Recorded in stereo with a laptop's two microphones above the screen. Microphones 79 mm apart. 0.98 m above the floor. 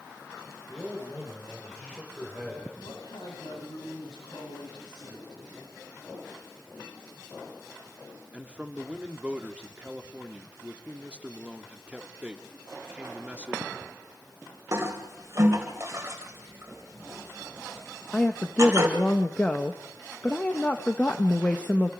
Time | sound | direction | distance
0.7 | a man speaking | 30° left (ahead or behind) | 5 m
2.8 | a woman speaking | 80° left | 9.5 m
8.3 | a man speaking | 15° right (ahead or behind) | 1.7 m
14.7 | a toilet flushing | 40° right (ahead or behind) | 2.5 m
18.1 | a woman speaking | 20° left (ahead or behind) | 0.8 m